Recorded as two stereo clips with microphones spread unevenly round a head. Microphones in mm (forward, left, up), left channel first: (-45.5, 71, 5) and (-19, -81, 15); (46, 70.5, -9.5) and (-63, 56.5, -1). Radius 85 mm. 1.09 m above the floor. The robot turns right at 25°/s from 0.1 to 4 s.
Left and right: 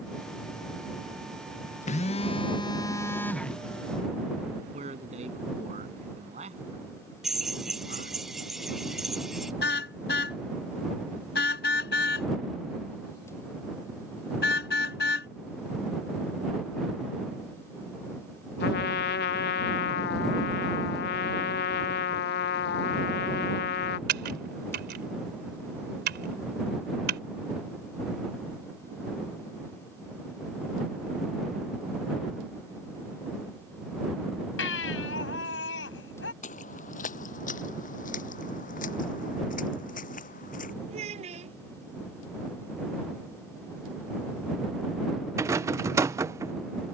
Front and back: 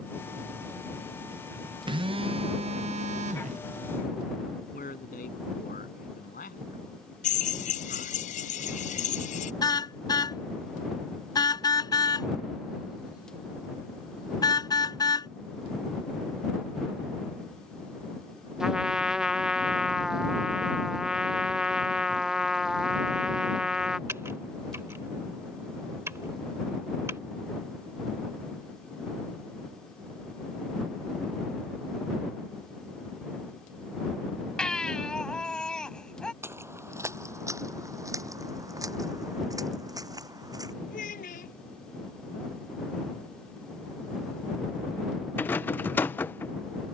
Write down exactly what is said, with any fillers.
Where the day before had been laughing.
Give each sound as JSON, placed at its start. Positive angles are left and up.
{"t": 1.9, "sound": "a phone buzzing", "azimuth_deg": 140}
{"t": 4.7, "sound": "a man speaking", "azimuth_deg": -25}
{"t": 7.2, "sound": "a drill", "azimuth_deg": 10}
{"t": 9.6, "sound": "a car horn", "azimuth_deg": 65}
{"t": 18.6, "sound": "a trumpet", "azimuth_deg": 100}
{"t": 24.1, "sound": "typing on a keyboard", "azimuth_deg": -95}
{"t": 34.6, "sound": "a baby crying", "azimuth_deg": 90}
{"t": 36.4, "sound": "footsteps", "azimuth_deg": 130}
{"t": 40.9, "sound": "a child speaking", "azimuth_deg": -25}
{"t": 45.4, "sound": "a rattle", "azimuth_deg": -25}